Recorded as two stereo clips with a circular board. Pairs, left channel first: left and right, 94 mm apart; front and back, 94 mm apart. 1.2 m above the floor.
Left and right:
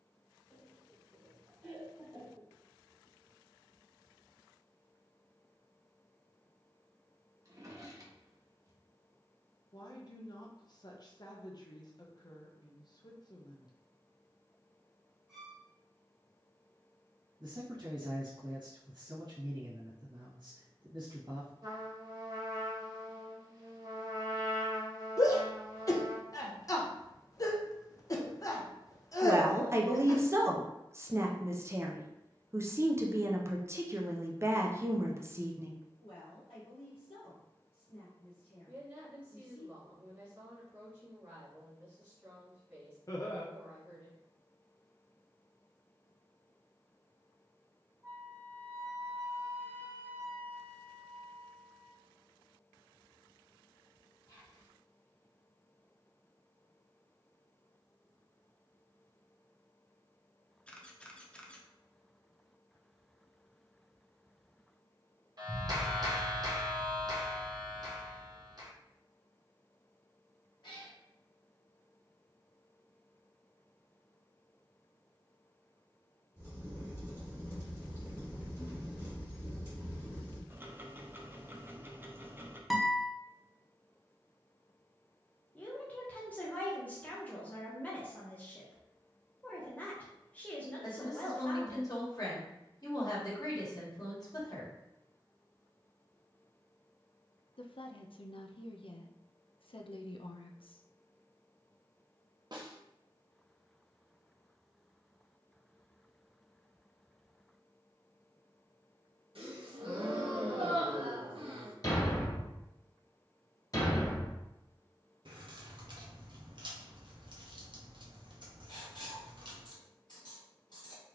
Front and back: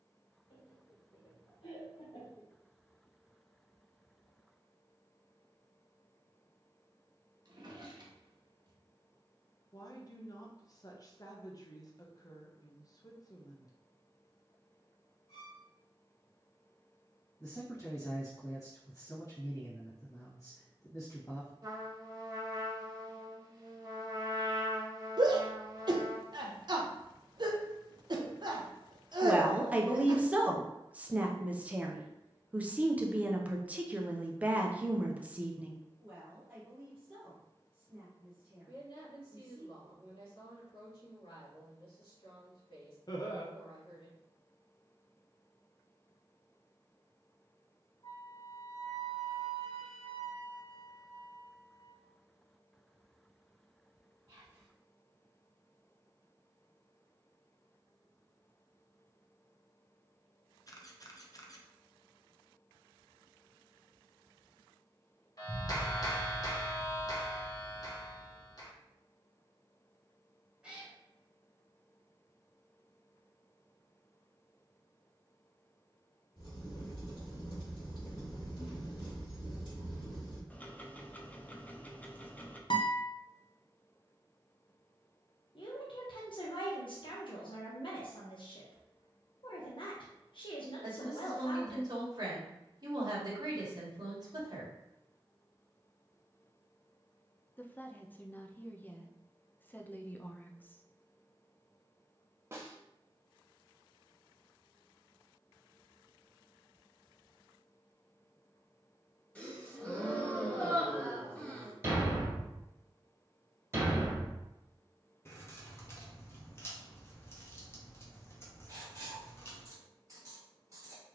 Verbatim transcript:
Why do not such savageries occur in Switzerland? The secretary's eyes glanced with so much meaning in them at the mouse that Mister Bob... Well, I believe so, snapped Miss Terry, who seemed to be in a particularly bad humor this evening. Well, I believe so, snapped Miss Terry. We had not been seated long when I saw an approaching arrival in Missus Strong's face before I heard it. Surviving scoundrels are a menace on this ship. More than that, she is none As so Missus well Wilmington's found. Old friend, you will have the greatest influence with her. The Flatheads are not here yet, said Lady Aurochs.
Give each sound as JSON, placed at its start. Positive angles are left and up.
{"t": 0.5, "sound": "laughter", "azimuth_deg": 15, "distance_m": 1.4}
{"t": 7.5, "sound": "a drawer", "azimuth_deg": -140, "distance_m": 0.9}
{"t": 9.7, "sound": "a woman speaking", "azimuth_deg": 50, "distance_m": 0.9}
{"t": 15.3, "sound": "a violin", "azimuth_deg": -5, "distance_m": 1.5}
{"t": 17.4, "sound": "a man speaking", "azimuth_deg": -55, "distance_m": 2.0}
{"t": 21.6, "sound": "a trumpet", "azimuth_deg": -130, "distance_m": 1.0}
{"t": 25.2, "sound": "a shout", "azimuth_deg": 140, "distance_m": 0.7}
{"t": 29.2, "sound": "a woman speaking", "azimuth_deg": -115, "distance_m": 0.6}
{"t": 36.0, "sound": "a woman speaking", "azimuth_deg": 105, "distance_m": 1.3}
{"t": 38.7, "sound": "a woman speaking", "azimuth_deg": -15, "distance_m": 1.9}
{"t": 43.1, "sound": "laughter", "azimuth_deg": 40, "distance_m": 0.6}
{"t": 48.0, "sound": "a flute", "azimuth_deg": -30, "distance_m": 1.4}
{"t": 54.3, "sound": "whispering", "azimuth_deg": 140, "distance_m": 1.0}
{"t": 60.7, "sound": "a camera shutter", "azimuth_deg": 20, "distance_m": 0.6}
{"t": 65.4, "sound": "a clap", "azimuth_deg": -45, "distance_m": 1.3}
{"t": 70.6, "sound": "a cat meowing", "azimuth_deg": 105, "distance_m": 1.6}
{"t": 76.4, "sound": "a crack", "azimuth_deg": -30, "distance_m": 2.0}
{"t": 80.5, "sound": "ticking", "azimuth_deg": -55, "distance_m": 0.5}
{"t": 82.7, "sound": "a guitar", "azimuth_deg": 0, "distance_m": 0.7}
{"t": 85.5, "sound": "a woman speaking", "azimuth_deg": 20, "distance_m": 0.9}
{"t": 90.8, "sound": "a woman speaking", "azimuth_deg": 135, "distance_m": 1.5}
{"t": 97.6, "sound": "a woman speaking", "azimuth_deg": 70, "distance_m": 0.5}
{"t": 102.5, "sound": "a snare drum", "azimuth_deg": -115, "distance_m": 0.8}
{"t": 109.3, "sound": "a gasp", "azimuth_deg": -75, "distance_m": 1.4}
{"t": 111.8, "sound": "a thud", "azimuth_deg": 125, "distance_m": 1.8}
{"t": 115.2, "sound": "keys jangling", "azimuth_deg": -60, "distance_m": 0.9}
{"t": 118.7, "sound": "writing", "azimuth_deg": 130, "distance_m": 1.5}